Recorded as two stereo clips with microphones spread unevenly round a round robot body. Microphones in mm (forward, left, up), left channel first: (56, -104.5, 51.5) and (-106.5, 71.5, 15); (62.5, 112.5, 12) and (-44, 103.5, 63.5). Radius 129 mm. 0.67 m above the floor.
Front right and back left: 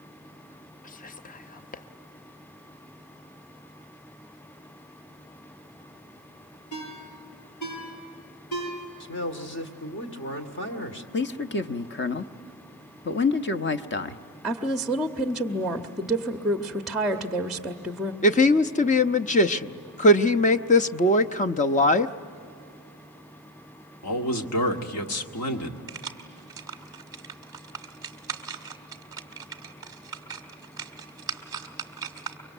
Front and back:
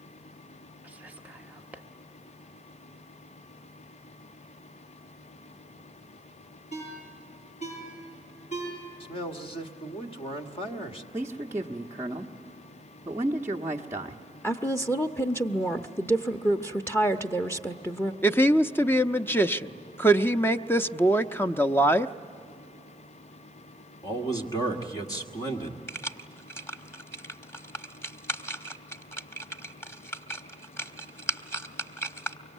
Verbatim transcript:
What's this guy up to? Smells as if the woods were on fire. Please forgive me, Colonel, but when did your wife die? After this little pinch of warmth, the different groups retired to their respective rooms. If he was to be a magician, could he make this boy come to life? All was dark, yet splendid.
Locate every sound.
0.8 s whispering: 50° right, 0.7 m
6.7 s a ringtone: 20° right, 8 m
9.0 s a man speaking: straight ahead, 1.9 m
11.1 s a man speaking: 85° right, 1.0 m
14.4 s a woman speaking: 50° left, 0.9 m
18.2 s a woman speaking: 10° left, 0.7 m
24.0 s a man speaking: 35° right, 1.8 m
25.9 s keys jangling: 60° left, 1.4 m